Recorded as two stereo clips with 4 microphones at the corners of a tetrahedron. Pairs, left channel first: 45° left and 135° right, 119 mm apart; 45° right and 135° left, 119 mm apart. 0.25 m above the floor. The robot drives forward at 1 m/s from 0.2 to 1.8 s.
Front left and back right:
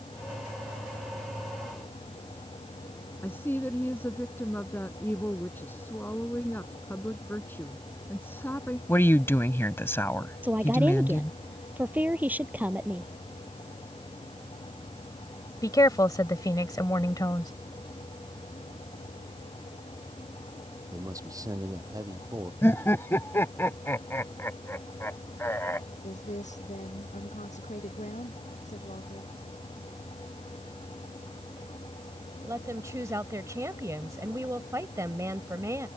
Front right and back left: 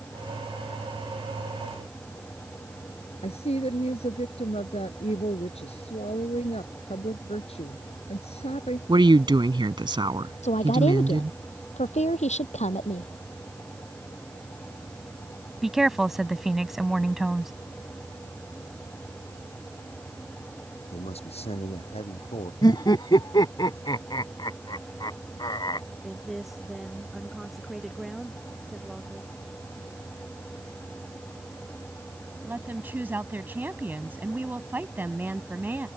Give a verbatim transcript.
I see that he is a victim of that evil which is swallowing up public virtue and sobbing. What are you doing here at this hour? So I he got demanded. in again, for fear he should come at me. Be careful, said the Phoenix in warning tones. They must be sending a heavy force. Is this, then, unconsecrated ground? Said Walter. Let them choose out their champions, and we will fight them man for man.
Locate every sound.
3.2 s a woman speaking: 25° right
8.9 s a woman speaking: 110° left
10.4 s a woman speaking: 60° right
15.6 s a woman speaking: 50° left
20.9 s a man speaking: 75° right
22.6 s laughter: 15° right
26.0 s a woman speaking: 45° left
32.4 s a woman speaking: 170° right